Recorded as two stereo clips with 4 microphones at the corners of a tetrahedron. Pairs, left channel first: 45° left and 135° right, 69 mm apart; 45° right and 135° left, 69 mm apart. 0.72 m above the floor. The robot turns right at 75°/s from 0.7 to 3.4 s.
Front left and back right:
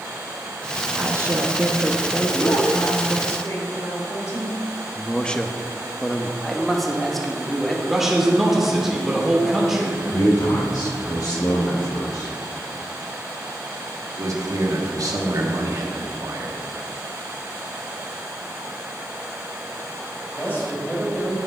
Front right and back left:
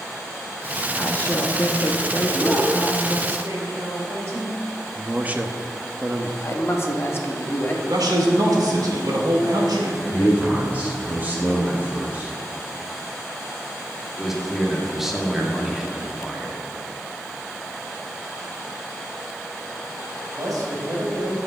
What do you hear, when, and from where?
1.0 s a woman speaking: 115° right, 0.8 m; by 3.3 s 60° left, 0.8 m
2.3 s a woman speaking: 5° left, 3 m; by 4.6 s 85° left, 3 m
5.0 s a man speaking: 105° left, 0.7 m
6.4 s a man speaking: 40° right, 1.3 m
7.9 s a man speaking: 140° left, 2.5 m
10.1 s a man speaking: 70° left, 2.5 m
14.2 s a man speaking: 140° right, 1.6 m
20.4 s a man speaking: 105° left, 3 m